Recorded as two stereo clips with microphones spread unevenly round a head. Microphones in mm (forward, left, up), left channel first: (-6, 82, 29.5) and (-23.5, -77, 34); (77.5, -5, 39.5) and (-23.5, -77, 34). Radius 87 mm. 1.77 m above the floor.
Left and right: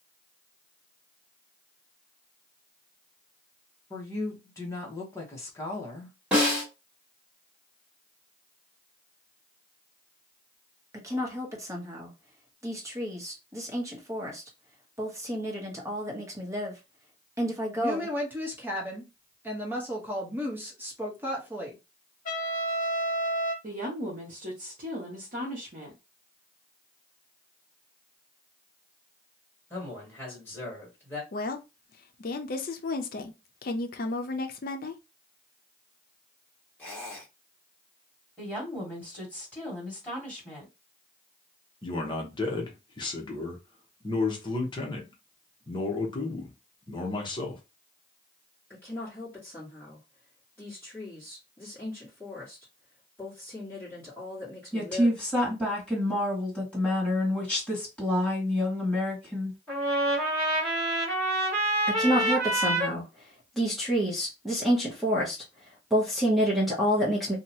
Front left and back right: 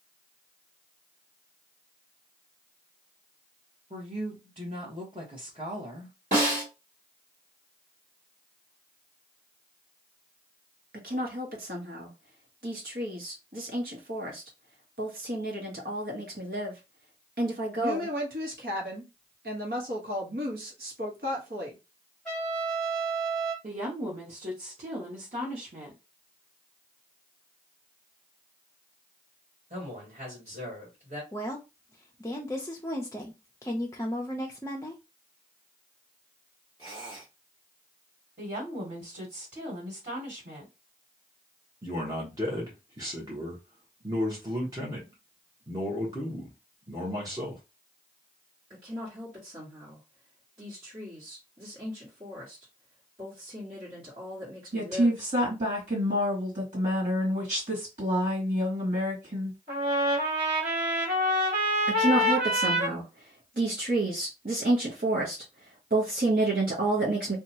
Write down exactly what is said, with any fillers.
For you do not look like a scholar. I cannot help it somehow. These trees, this ancient forest, both seem knitted into all that makes me live. And if I go... Yume went to his cabin, and the mussel called Moose spoke thoughtfully. The young woman stood still in astonishment. Someone has observed that... Well, then this is Wednesday. Can you come over next Monday? The young woman stood still in astonishment. You are not dead, he said to her, nor is the lieutenant, nor Odu, nor myself. I cannot help it somehow. These trees, this ancient forest, both seem knitted into all that makes me live. Yetive sat back and marveled at the manner in which this blithe young American... I cannot help it somehow. These trees, this ancient forest, both seem knitted into all that makes me...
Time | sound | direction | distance
3.9 | a woman speaking | 155° left | 1.1 m
6.3 | a snare drum | 175° right | 1.8 m
10.9 | a woman speaking | 170° right | 1.0 m
17.8 | a woman speaking | 175° right | 1.1 m
22.2 | a trumpet | 120° left | 1.4 m
23.6 | a woman speaking | 125° right | 0.9 m
29.7 | a man speaking | 165° left | 1.9 m
31.3 | a woman speaking | 105° left | 0.5 m
36.8 | a squeak | 160° left | 1.8 m
38.4 | a woman speaking | 165° left | 2.0 m
41.8 | a man speaking | 145° left | 0.9 m
48.7 | a woman speaking | 160° left | 1.6 m
54.7 | a woman speaking | 165° left | 2 m
59.7 | a trumpet | 165° left | 1.8 m
61.9 | a woman speaking | 175° left | 0.8 m